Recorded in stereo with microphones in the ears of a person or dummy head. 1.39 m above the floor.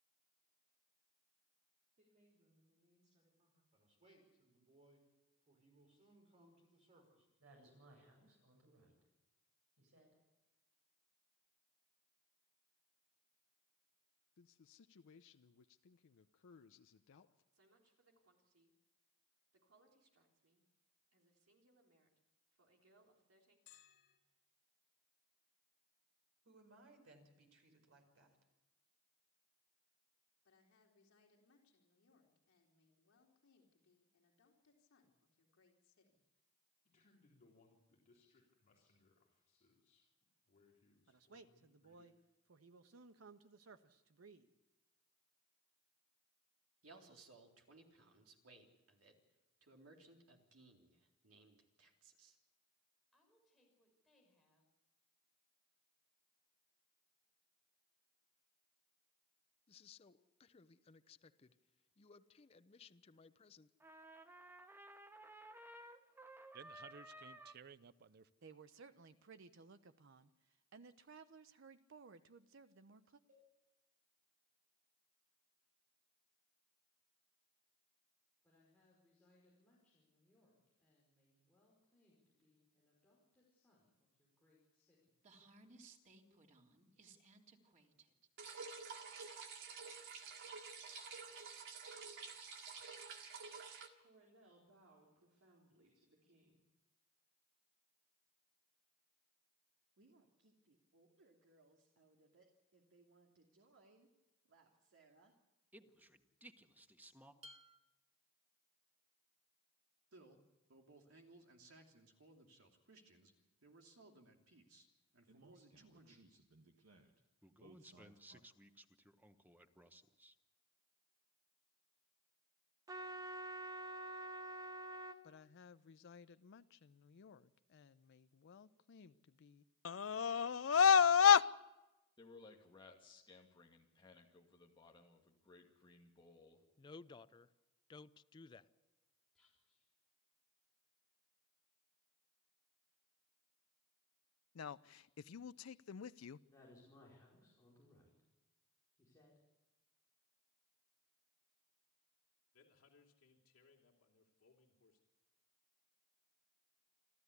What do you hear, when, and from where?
2.0 s a woman speaking: 45° right (ahead or behind), 4 m; by 3.6 s 30° right (ahead or behind), 4.5 m
3.7 s a man speaking: 40° right (ahead or behind), 6 m
7.4 s a woman speaking: 90° right, 8.5 m
14.4 s a man speaking: 70° left (ahead or behind), 0.8 m
17.5 s a woman speaking: 80° right, 3.5 m
23.7 s a bell: 80° left, 3.5 m
26.4 s a woman speaking: 85° right, 5 m
30.4 s a woman speaking: 75° left (ahead or behind), 4 m
36.9 s a man speaking: 40° left (ahead or behind), 4 m
41.1 s a man speaking: 80° right, 1.3 m
46.8 s a man speaking: 85° right, 3.5 m
53.1 s a woman speaking: centre (ahead or behind), 5 m
59.7 s a man speaking: 30° left (ahead or behind), 1.1 m
63.8 s a trumpet: 15° right (ahead or behind), 1.1 m
66.5 s a man speaking: 55° right (ahead or behind), 0.7 m
68.4 s a woman speaking: 65° right (ahead or behind), 1.0 m
73.3 s a cowbell: 50° right (ahead or behind), 8 m
78.4 s a woman speaking: 10° left (ahead or behind), 5 m
85.2 s a woman speaking: 45° right (ahead or behind), 3.5 m
88.4 s dripping: 60° right (ahead or behind), 1.7 m
94.0 s a woman speaking: 85° right, 4.5 m
100.0 s a woman speaking: 75° right (ahead or behind), 2.5 m
105.7 s a man speaking: 10° right (ahead or behind), 1.5 m
107.4 s dishes clattering: 35° right (ahead or behind), 1.7 m
110.1 s a man speaking: 75° right (ahead or behind), 3 m
115.3 s a man speaking: 85° right, 1.7 m
117.4 s a man speaking: 10° right (ahead or behind), 1.2 m
122.9 s a trumpet: 20° right (ahead or behind), 1.4 m
125.2 s a woman speaking: 60° left (ahead or behind), 0.7 m
129.8 s a scream: 65° left (ahead or behind), 0.6 m
132.2 s a man speaking: 25° left (ahead or behind), 2.5 m
136.8 s a woman speaking: 25° left (ahead or behind), 0.7 m
139.3 s whispering: centre (ahead or behind), 4 m
144.6 s a man speaking: 70° left (ahead or behind), 0.6 m
146.5 s a woman speaking: 15° left (ahead or behind), 4.5 m
152.5 s a man speaking: 85° left, 3 m